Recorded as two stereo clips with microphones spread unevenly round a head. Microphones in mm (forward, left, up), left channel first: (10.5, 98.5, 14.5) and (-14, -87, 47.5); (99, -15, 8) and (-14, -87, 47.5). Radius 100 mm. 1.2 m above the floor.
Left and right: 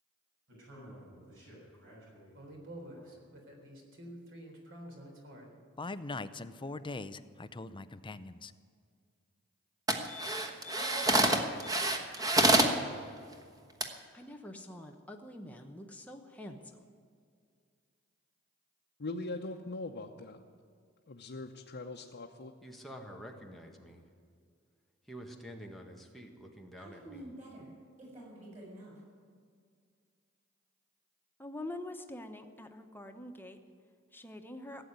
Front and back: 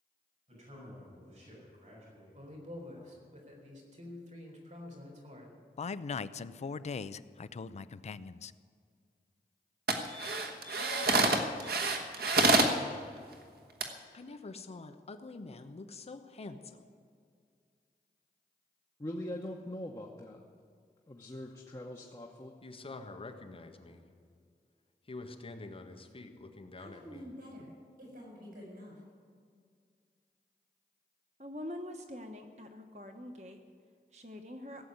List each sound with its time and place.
0.5 s a man speaking: 120° right, 6.5 m
2.4 s a man speaking: 120° right, 4 m
5.8 s a man speaking: 25° left, 0.6 m
9.9 s a drill: 170° right, 1.2 m
14.1 s a woman speaking: straight ahead, 0.9 m
19.0 s a man speaking: 90° left, 0.9 m
22.6 s a man speaking: 5° right, 1.6 m
26.8 s a woman speaking: 150° right, 7.5 m
31.4 s a woman speaking: 160° left, 1.0 m